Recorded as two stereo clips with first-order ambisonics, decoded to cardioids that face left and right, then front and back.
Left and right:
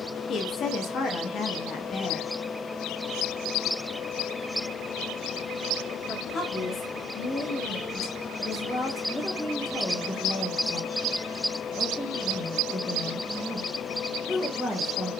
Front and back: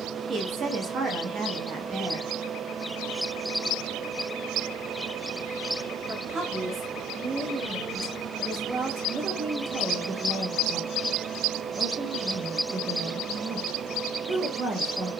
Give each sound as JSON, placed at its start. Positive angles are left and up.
{"t": 0.3, "sound": "a woman speaking", "azimuth_deg": 130, "distance_m": 0.8}
{"t": 6.1, "sound": "a woman speaking", "azimuth_deg": 135, "distance_m": 1.0}
{"t": 9.1, "sound": "a woman speaking", "azimuth_deg": 175, "distance_m": 0.5}